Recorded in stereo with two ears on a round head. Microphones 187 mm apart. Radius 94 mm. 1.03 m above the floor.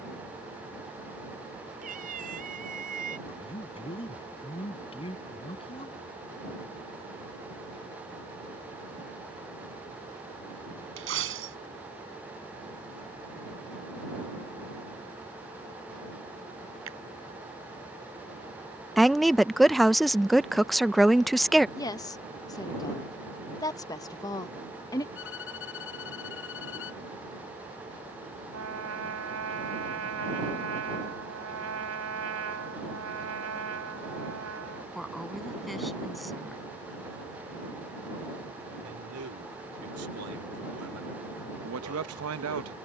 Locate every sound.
1.8 s a cat meowing: 40° right (ahead or behind)
3.3 s a man speaking: 25° left (ahead or behind)
11.0 s a dropped coin: 65° right (ahead or behind)
16.9 s a finger snap: 75° right (ahead or behind)
19.0 s a woman speaking: centre (ahead or behind)
21.8 s a woman speaking: 15° left (ahead or behind)
25.1 s a violin: 70° left (ahead or behind)
28.5 s a trumpet: 85° right
35.0 s a woman speaking: centre (ahead or behind)
38.8 s a man speaking: 80° right
41.6 s a man speaking: 75° right (ahead or behind)